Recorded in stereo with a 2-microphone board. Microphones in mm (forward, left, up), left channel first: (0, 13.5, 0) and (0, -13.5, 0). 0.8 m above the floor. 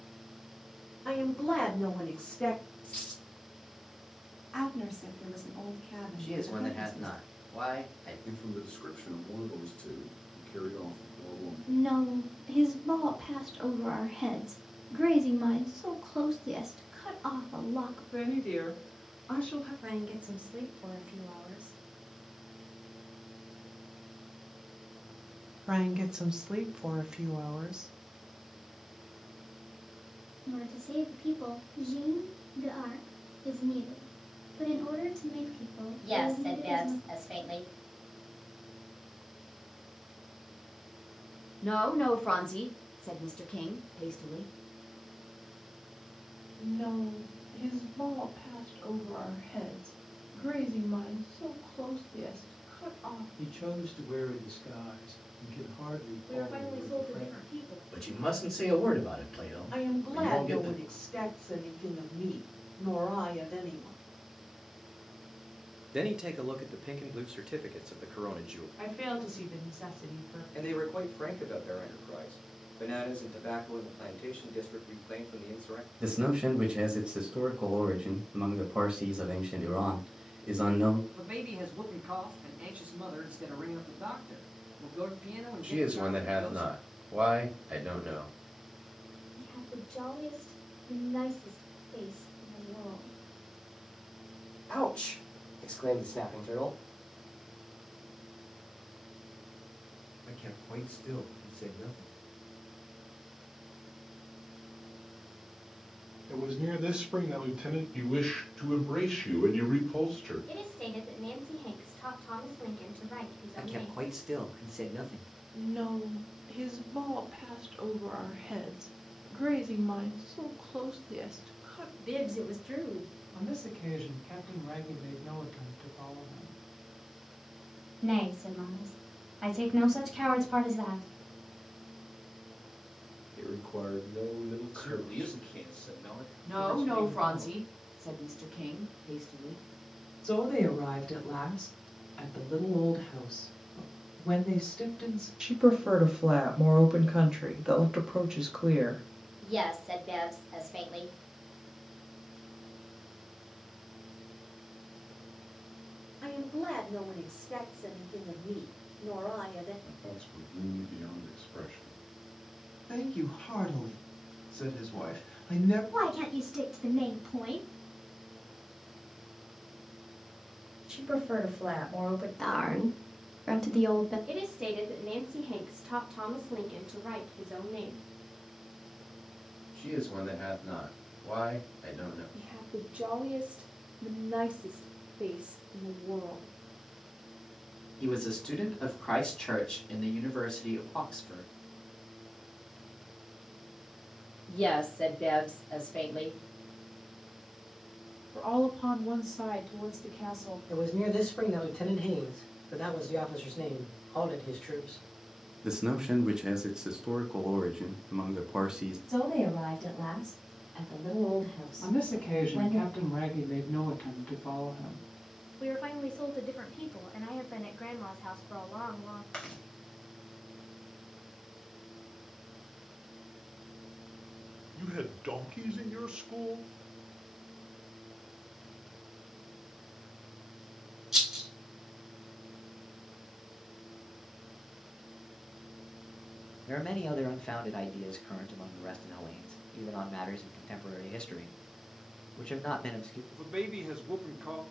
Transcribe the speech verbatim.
I am glad no one expects... Abner said there was an old cabin. She is one that has not. Why? I... And from the description of one of those two, he carried off the poor woman. No, his ball passed over our heads, grazing mine so closely as to cut off a lock. Fanny, dear, I shall have... Try and get some sleep for a few hours. Try and get some sleep for a few hours. In order to save the people, Jeanne d'Arc is needed. But in order to make people... Yes, said Babs as faintly. No, no, Phronsie, said Mister King hastily. No, his ball passed over our heads, grazing mine so closely as to cut off. He chose to wear a disguise and can hardly... We are finally sold to different people. But you mustn't say a word about it, Plato. I am glad no one expects anything of me, nor I of anyone. Then he'd take a look at the pink and blue certificates of the Corona Jewel. I failed to see the necessity for... And they were quite frank about their enterprise. Bananas and tobacco in the plantation district reclaimed from the insurrect. This notion, which has its historical origin among the Parsis of ancient Iran, is unknown. The baby has whooping cough and anxious mother instead of ringing up the doctor. We'll go to the piano and... She is one that has not. Why? I don't know. You have the jolliest, nicest face in the world. Ouch! Exclaimed the snapping turtle. I kept quite still and said nothing. It was near this spring that Lieutenant you wished to embrace you, and you repulsed her. It is stated that Nancy Hanks taught Thomas Lincoln to write his own name. I kept quite still and said nothing. No, his ball passed over our heads, grazing mine so closely as to cut... Bibbs, it was true. On this occasion, Captain Wragge made no attempt to follow him. Nay, said Miles, I take no such coward's part as that. It required no little courage. said Miller. No, no, Phronsie, said Mister King hastily. So they arrived at last at the little old house. When they stepped in, she preferred a flat, more open country that left approaches clear. Yes, said Babs as faintly. I am glad no one expects anything of me, nor I of it. My thoughts were gloomy beyond expression. Thank you heartily, said his wife. I never... Why can't you stick to the main point? She preferred a flat, more open... Darn, grunted the old... It is stated that Nancy Hanks taught Thomas Lincoln to write his own name. She is one that hath not. Why? I don't know. You have the jolliest, the nicest face in the world. He was a student of Christ Church in the University of Oxford. Yes, said Babs as faintly. We're all upon one side towards the castle. It was near this spring that Lieutenant Haynes, for that was the officer's name, halted his troops. This notion, which has its historical origin among the Parsis. So they arrived at last at the little old house. On this occasion, when Captain Wragge made no attempt to follow him. We were finally sold to different people, and I have been at Grandma's house for a long, long time. You had donkeys in your school? There are many other unfounded ideas current among the rest of Hellenes, even on matters in contemporary history, which have not been obscured. If a baby has whooping cough,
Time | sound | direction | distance
1.1 | a woman speaking | 10° left (ahead or behind) | 1.3 m
2.8 | a dropped coin | 45° left (ahead or behind) | 2 m
4.5 | a woman speaking | 5° left (ahead or behind) | 1.9 m
6.2 | a man speaking | 25° left (ahead or behind) | 0.9 m
8.2 | a man speaking | 45° left (ahead or behind) | 1.0 m
11.7 | a woman speaking | 5° right (ahead or behind) | 1.0 m
18.1 | a woman speaking | 60° left (ahead or behind) | 1.9 m
19.8 | a woman speaking | 55° right (ahead or behind) | 0.7 m
25.7 | a woman speaking | 25° right (ahead or behind) | 0.5 m
30.5 | a woman speaking | 25° left (ahead or behind) | 1.0 m
36.0 | a woman speaking | 5° right (ahead or behind) | 1.3 m
41.6 | a woman speaking | 35° left (ahead or behind) | 0.5 m
46.6 | a woman speaking | 40° left (ahead or behind) | 2 m
53.4 | a man speaking | 30° left (ahead or behind) | 1.2 m
56.3 | a woman speaking | 50° left (ahead or behind) | 1.4 m
57.9 | a man speaking | 15° left (ahead or behind) | 2 m
59.7 | a woman speaking | 25° left (ahead or behind) | 2 m
65.9 | a man speaking | 30° right (ahead or behind) | 0.5 m
68.8 | a woman speaking | 10° right (ahead or behind) | 1.4 m
70.5 | a man speaking | 60° left (ahead or behind) | 1.2 m
76.0 | a man speaking | 35° right (ahead or behind) | 0.7 m
81.1 | a man speaking | 55° right (ahead or behind) | 1.1 m
85.6 | a man speaking | 45° right (ahead or behind) | 0.7 m
89.4 | a woman speaking | 25° left (ahead or behind) | 2 m
94.7 | a man speaking | 40° left (ahead or behind) | 2 m
100.3 | a man speaking | 55° left (ahead or behind) | 1.4 m
106.3 | a man speaking | 35° right (ahead or behind) | 0.9 m
107.9 | a man speaking | 20° left (ahead or behind) | 1.8 m
110.5 | a woman speaking | 50° left (ahead or behind) | 2.5 m
113.6 | a man speaking | 15° right (ahead or behind) | 0.7 m
115.5 | a woman speaking | 25° right (ahead or behind) | 0.6 m
122.0 | a woman speaking | 15° right (ahead or behind) | 0.7 m
123.3 | a woman speaking | 15° left (ahead or behind) | 1.6 m
128.0 | a woman speaking | centre (ahead or behind) | 1.2 m
133.4 | a man speaking | 25° left (ahead or behind) | 1.1 m
134.7 | a man speaking | 45° left (ahead or behind) | 1.4 m
136.4 | a woman speaking | centre (ahead or behind) | 1.1 m
140.2 | a woman speaking | 30° left (ahead or behind) | 2.5 m
145.4 | a woman speaking | 20° right (ahead or behind) | 0.8 m
149.4 | a woman speaking | 5° right (ahead or behind) | 0.9 m
156.2 | a woman speaking | 10° left (ahead or behind) | 2 m
159.8 | a man speaking | 35° left (ahead or behind) | 1.3 m
162.9 | a man speaking | 45° left (ahead or behind) | 1.6 m
165.9 | a woman speaking | 10° right (ahead or behind) | 1.2 m
170.9 | a woman speaking | 25° right (ahead or behind) | 1.1 m
172.4 | a woman speaking | 15° left (ahead or behind) | 0.9 m
174.3 | a woman speaking | 25° right (ahead or behind) | 0.7 m
179.8 | a man speaking | 55° left (ahead or behind) | 1.8 m
182.3 | a woman speaking | 45° right (ahead or behind) | 0.5 m
188.0 | a man speaking | 25° left (ahead or behind) | 1.4 m
194.5 | a woman speaking | 40° left (ahead or behind) | 1.7 m
198.3 | a woman speaking | centre (ahead or behind) | 1.6 m
200.7 | a man speaking | 25° left (ahead or behind) | 2 m
205.6 | a man speaking | 20° right (ahead or behind) | 0.6 m
209.1 | a woman speaking | 5° left (ahead or behind) | 1.4 m
211.8 | a woman speaking | 65° left (ahead or behind) | 1.4 m
215.6 | a woman speaking | 35° left (ahead or behind) | 0.7 m
219.3 | chewing | 30° left (ahead or behind) | 1.2 m
224.8 | a man speaking | 35° right (ahead or behind) | 0.6 m
231.1 | a rattle | 10° right (ahead or behind) | 1.1 m
236.7 | a man speaking | 35° left (ahead or behind) | 0.5 m
243.3 | a man speaking | 25° right (ahead or behind) | 0.6 m